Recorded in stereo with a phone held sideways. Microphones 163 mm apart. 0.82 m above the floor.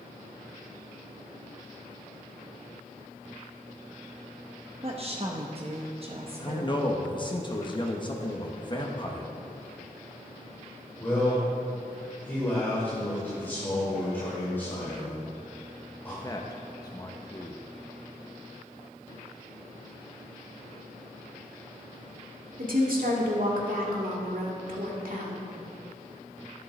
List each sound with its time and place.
4.8 s a woman speaking: 40° right (ahead or behind), 0.8 m
6.4 s a man speaking: 30° left (ahead or behind), 1.1 m
11.0 s a man speaking: 15° left (ahead or behind), 3.5 m
16.2 s a man speaking: 25° left (ahead or behind), 0.8 m
22.6 s a woman speaking: 70° right (ahead or behind), 2 m